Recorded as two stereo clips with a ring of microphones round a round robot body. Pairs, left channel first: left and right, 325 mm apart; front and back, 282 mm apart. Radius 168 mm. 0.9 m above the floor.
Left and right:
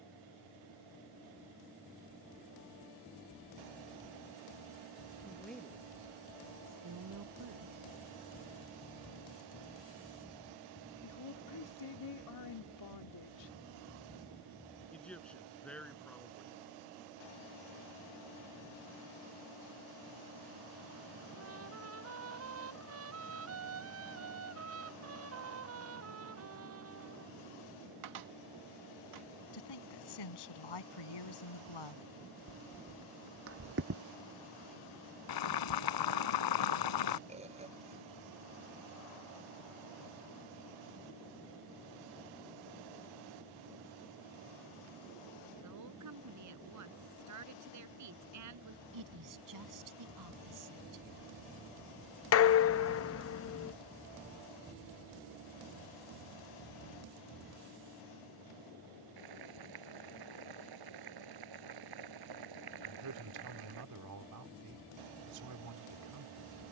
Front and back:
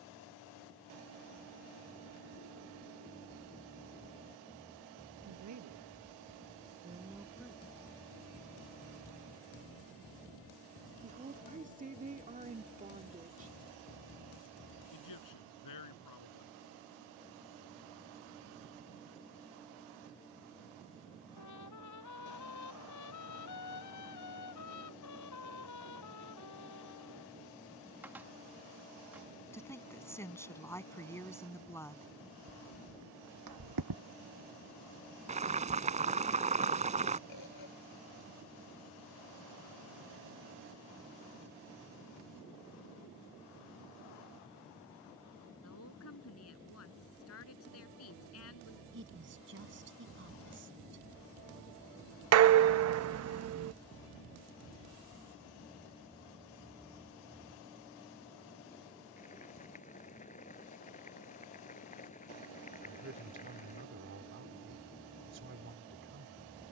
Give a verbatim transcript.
I waited. Still no proof. Behold, I say they are in bondage. Egyptians, very probably. To think that sin should lie for years in the blood. It is just the opposite. I heard him tell my mother all about me, and so I wanted to come here.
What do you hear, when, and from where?
5.2 s a woman speaking: 170° left; by 7.9 s 80° right
11.0 s a woman speaking: 115° left
14.9 s a man speaking: 5° left
21.4 s a trumpet: 40° right
28.0 s a cupboard door: 95° right
29.5 s a woman speaking: 80° left
32.5 s footsteps: 115° right; by 34.0 s 150° right
35.3 s boiling: 115° left
37.3 s a bird: 20° right
45.6 s a woman speaking: 50° right
48.9 s a woman speaking: 120° right
52.3 s dishes clattering: 140° left
59.2 s boiling: 70° right
62.9 s a man speaking: 125° right